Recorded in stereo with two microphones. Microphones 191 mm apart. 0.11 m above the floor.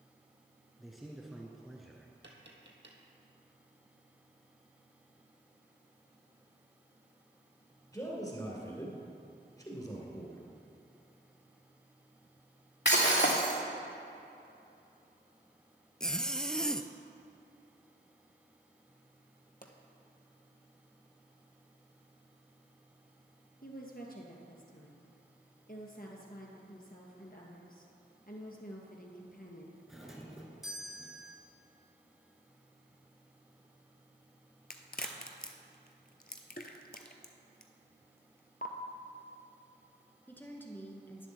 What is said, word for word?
They seem to find pleasure. Jen was not offended. She was on board. He was wretched at this time, ill-satisfied with himself and others, and was no fitting companion for company. He turned to me and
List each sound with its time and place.
0.8 s a man speaking: centre (ahead or behind), 1.1 m
2.2 s tapping: 70° right (ahead or behind), 1.4 m
7.9 s a man speaking: 20° left (ahead or behind), 2 m
12.8 s breaking glass: 70° left (ahead or behind), 3 m
16.0 s a zipper: 5° left (ahead or behind), 0.5 m
19.6 s a pop: 50° left (ahead or behind), 1.1 m
23.6 s a woman speaking: 50° left (ahead or behind), 1.9 m
29.9 s a doorbell: centre (ahead or behind), 1.6 m
34.7 s a crack: 55° left (ahead or behind), 0.9 m
40.3 s a woman speaking: 10° left (ahead or behind), 1.3 m